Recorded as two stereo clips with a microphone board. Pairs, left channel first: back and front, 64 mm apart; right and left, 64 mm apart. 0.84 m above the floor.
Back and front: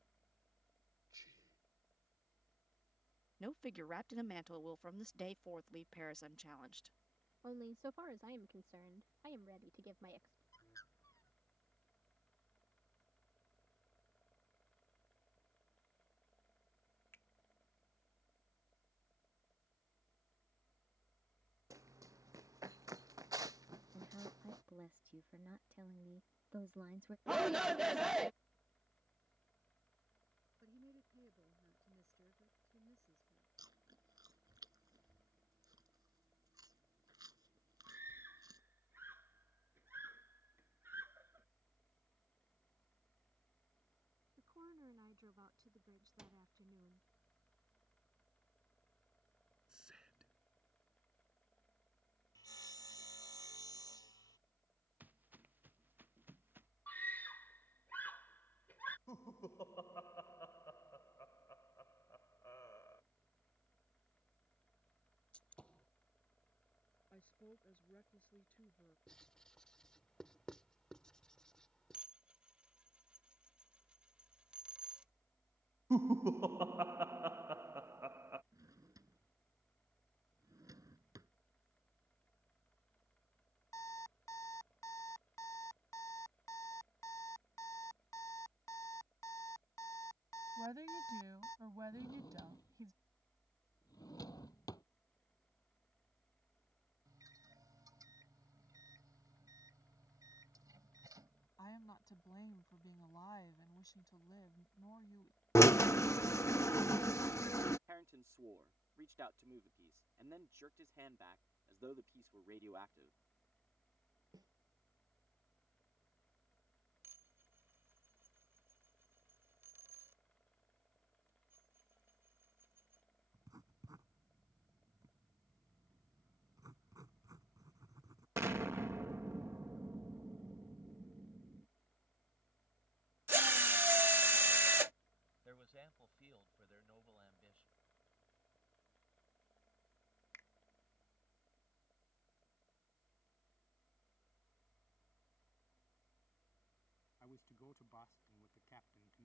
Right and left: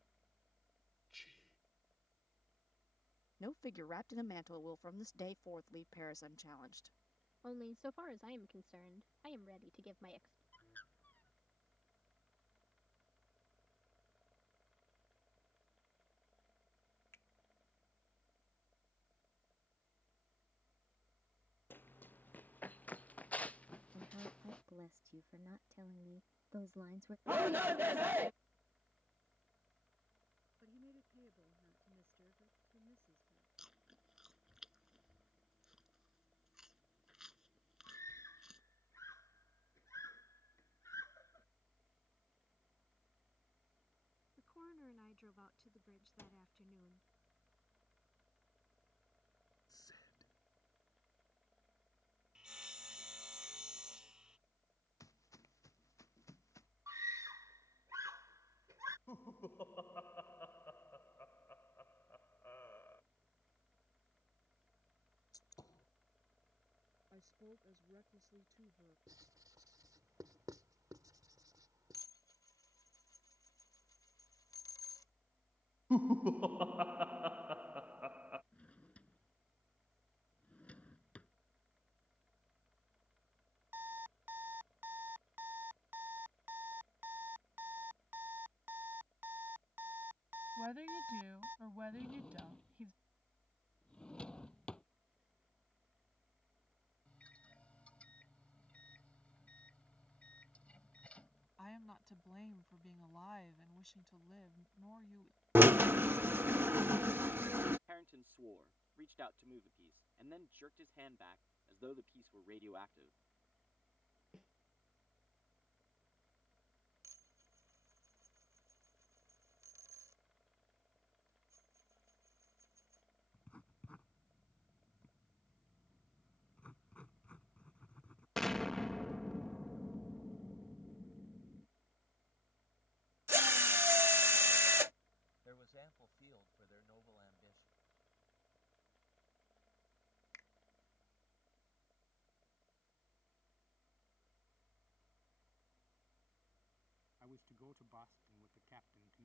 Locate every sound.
1.1 s whispering: straight ahead
3.4 s a woman speaking: 100° right
7.4 s a woman speaking: 15° left
10.5 s a bird: 150° right
17.1 s a finger snap: 130° right
21.7 s running footsteps: 35° right; by 24.6 s 15° right
23.9 s a woman speaking: 60° left
27.3 s a shout: 75° left
30.6 s a woman speaking: 40° left
33.6 s chewing: 10° left
37.8 s a scream: 55° right
44.4 s a woman speaking: 5° right
46.2 s a cupboard door: 70° right
49.7 s whispering: 80° right
52.4 s sawing: 170° left
55.0 s footsteps: 65° right; by 56.7 s 55° right
56.9 s a scream: 120° left
59.1 s laughter: 140° right
65.3 s a gunshot: 110° right
67.1 s a woman speaking: 110° left
69.1 s writing: 100° left
71.9 s dishes clattering: 75° right
75.9 s laughter: 30° left
78.5 s a drawer: 20° right
83.7 s an alarm clock: 145° left
90.6 s a woman speaking: 20° left
91.9 s a drawer: 165° right
97.0 s a microwave: 20° right
101.6 s a woman speaking: 175° right
105.5 s a drill: 140° left
107.9 s a man speaking: 35° left
114.3 s a snare drum: 10° left
117.0 s dishes clattering: 50° left
123.3 s writing: 20° right
128.4 s an explosion: 10° right
133.3 s a drill: 50° left
135.4 s a man speaking: 70° right
140.3 s a finger snap: 130° right
147.2 s a man speaking: 135° left